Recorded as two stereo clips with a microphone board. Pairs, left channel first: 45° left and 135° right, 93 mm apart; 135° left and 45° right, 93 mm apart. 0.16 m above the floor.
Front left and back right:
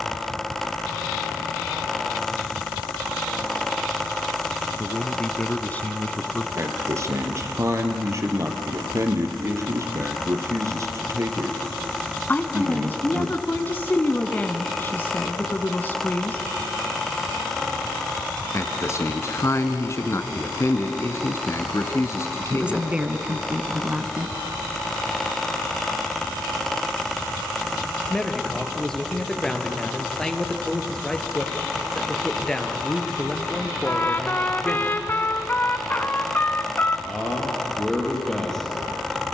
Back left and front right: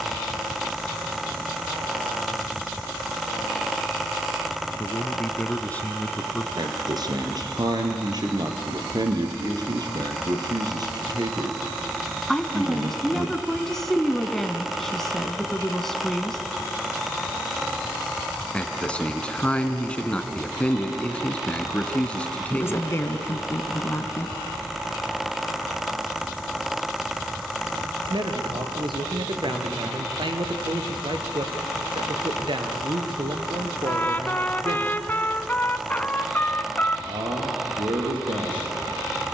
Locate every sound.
4.8 s a man speaking: 90° left, 1.1 m
6.6 s a man speaking: 80° right, 3 m
12.3 s a woman speaking: 55° left, 1.1 m
18.5 s a man speaking: 70° left, 1.7 m
22.5 s a woman speaking: 160° left, 1.9 m
28.1 s a man speaking: 35° right, 3.5 m
33.9 s a trumpet: 85° left, 1.1 m
37.1 s a man speaking: 40° right, 4.5 m